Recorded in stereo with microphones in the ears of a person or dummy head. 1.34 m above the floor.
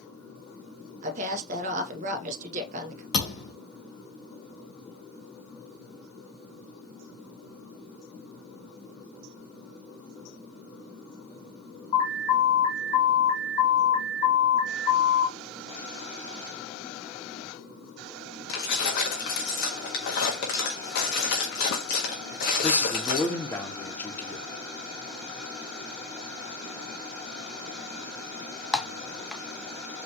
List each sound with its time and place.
1.0 s a woman speaking: 45° right (ahead or behind), 1.0 m
3.1 s a thud: 35° left (ahead or behind), 1.2 m
11.9 s an alarm: 50° left (ahead or behind), 1.8 m
18.5 s keys jangling: 65° left (ahead or behind), 1.2 m
22.6 s a man speaking: 20° left (ahead or behind), 1.4 m
28.7 s typing on a keyboard: centre (ahead or behind), 0.5 m